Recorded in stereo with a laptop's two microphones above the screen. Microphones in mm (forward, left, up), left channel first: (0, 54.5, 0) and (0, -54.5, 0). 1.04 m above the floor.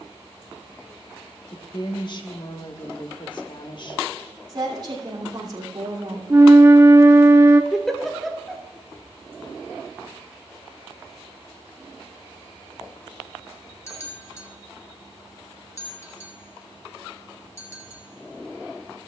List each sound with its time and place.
1.5 s a woman speaking: 45° left (ahead or behind), 1.4 m
4.5 s a woman speaking: 45° right (ahead or behind), 2.5 m
6.3 s a flute: 25° right (ahead or behind), 0.7 m
7.7 s a giggle: centre (ahead or behind), 1.0 m
13.9 s a bell: 25° left (ahead or behind), 1.8 m